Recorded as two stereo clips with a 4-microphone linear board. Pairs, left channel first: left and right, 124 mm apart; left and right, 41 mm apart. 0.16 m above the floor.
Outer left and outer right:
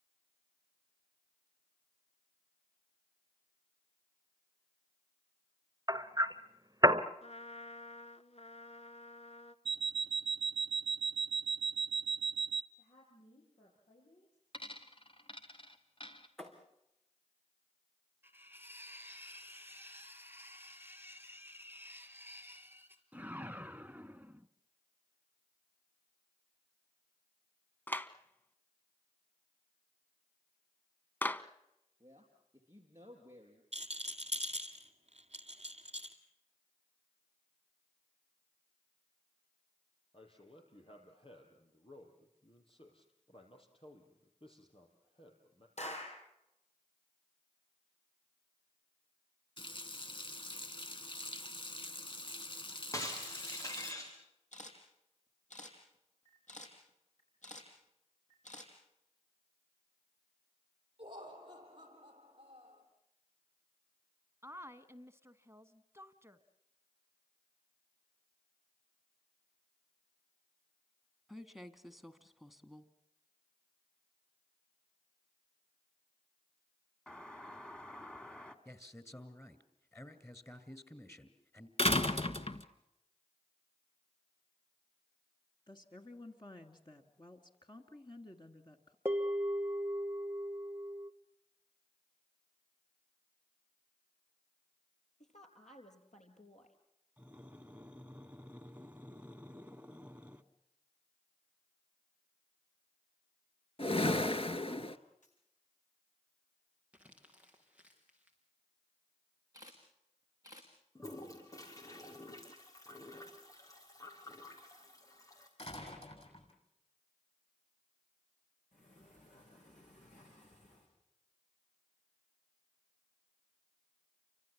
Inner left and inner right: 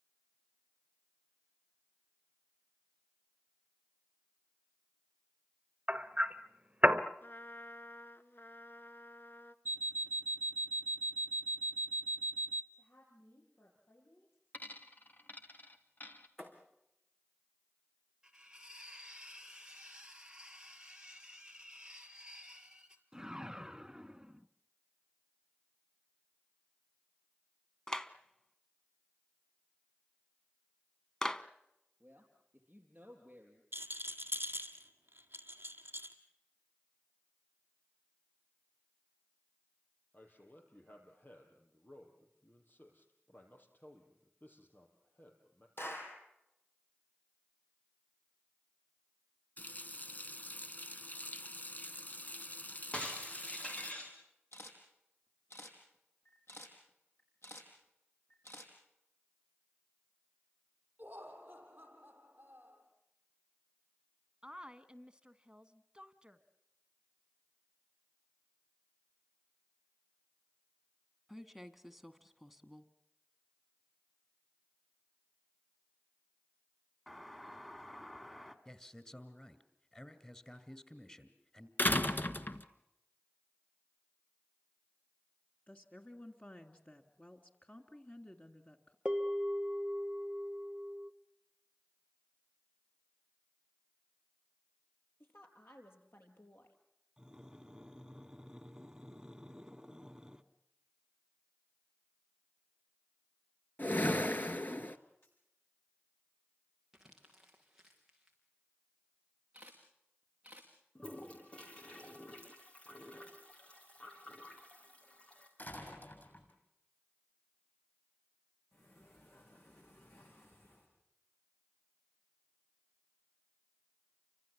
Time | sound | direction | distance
5.9 | hammering | 30° right (ahead or behind) | 1.0 m
7.2 | a trumpet | 60° left (ahead or behind) | 0.9 m
9.7 | an alarm clock | 45° right (ahead or behind) | 0.8 m
12.7 | a woman speaking | 75° left (ahead or behind) | 7 m
14.5 | a dropped coin | 45° left (ahead or behind) | 2.5 m
16.4 | a thud | 5° left (ahead or behind) | 3.5 m
18.2 | cutlery clinking | 15° right (ahead or behind) | 2.5 m
23.1 | a whoosh | 15° right (ahead or behind) | 0.7 m
27.9 | a clap | 15° left (ahead or behind) | 0.9 m
32.0 | a man speaking | 30° right (ahead or behind) | 3.5 m
33.7 | a rattle | 55° right (ahead or behind) | 1.9 m
40.1 | a man speaking | 45° left (ahead or behind) | 5.5 m
45.8 | a clap | 60° left (ahead or behind) | 5 m
49.6 | a running tap | 45° left (ahead or behind) | 0.9 m
52.9 | breaking glass | 25° left (ahead or behind) | 6 m
54.5 | a camera shutter | 75° left (ahead or behind) | 4.5 m
61.0 | laughter | 40° right (ahead or behind) | 6.5 m
64.4 | a woman speaking | 20° right (ahead or behind) | 1.2 m
71.3 | a woman speaking | centre (ahead or behind) | 1.0 m
77.1 | a doorbell | 5° left (ahead or behind) | 1.7 m
78.7 | a man speaking | 20° left (ahead or behind) | 2.0 m
81.8 | a door slam | 55° left (ahead or behind) | 1.3 m
85.7 | a woman speaking | 40° left (ahead or behind) | 1.9 m
89.0 | a bell | 20° right (ahead or behind) | 1.6 m
95.2 | a woman speaking | 70° left (ahead or behind) | 4 m
97.2 | breathing | 15° right (ahead or behind) | 1.2 m
103.8 | a whoosh | 50° left (ahead or behind) | 1.2 m
105.2 | a dropped coin | 75° left (ahead or behind) | 8 m
106.9 | crumpling | 10° right (ahead or behind) | 5.5 m
109.5 | a camera shutter | 30° right (ahead or behind) | 5 m
111.0 | a toilet flushing | 25° left (ahead or behind) | 6 m
115.6 | a door slam | 50° left (ahead or behind) | 7 m
118.7 | a sliding door | 80° left | 9.5 m